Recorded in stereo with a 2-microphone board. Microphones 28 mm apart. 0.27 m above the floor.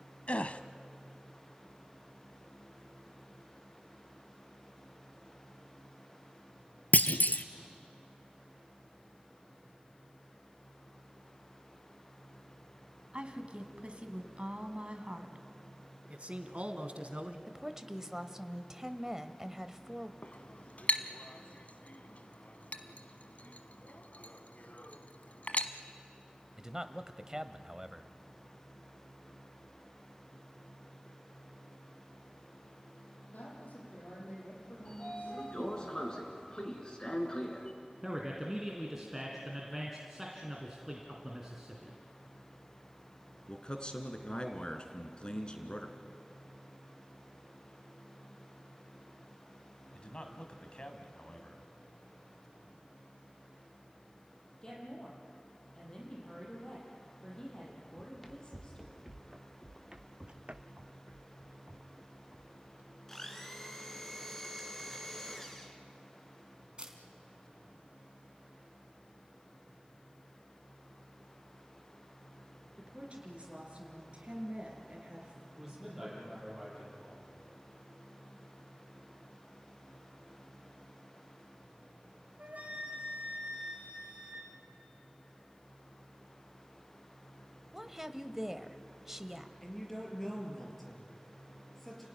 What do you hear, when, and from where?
0.3 s a gasp: 55° left (ahead or behind), 0.8 m
6.9 s a clunk: 85° left, 0.8 m
13.1 s a woman speaking: 45° right (ahead or behind), 2 m
16.1 s a man speaking: 50° right (ahead or behind), 2 m
17.5 s a woman speaking: 15° right (ahead or behind), 1.0 m
20.2 s a clink: 65° left (ahead or behind), 1.1 m
26.6 s a man speaking: 20° right (ahead or behind), 1.0 m
33.3 s a woman speaking: 80° left, 9 m
34.9 s a sliding door: 30° left (ahead or behind), 3 m
38.0 s a man speaking: 15° right (ahead or behind), 2.5 m
43.5 s a man speaking: 35° left (ahead or behind), 2.5 m
49.9 s a man speaking: 40° left (ahead or behind), 2.5 m
54.6 s a woman speaking: 25° left (ahead or behind), 7 m
58.0 s running footsteps: 5° left (ahead or behind), 2.5 m; by 63.0 s 55° right (ahead or behind), 2 m
63.1 s a blender: 15° left (ahead or behind), 2.5 m
66.8 s a camera shutter: 35° right (ahead or behind), 2.5 m
72.8 s a woman speaking: 45° right (ahead or behind), 4.5 m
75.6 s a man speaking: 10° right (ahead or behind), 9 m
82.4 s a flute: 65° right (ahead or behind), 5 m
87.7 s a woman speaking: 10° right (ahead or behind), 1.1 m
89.6 s a woman speaking: 5° left (ahead or behind), 5 m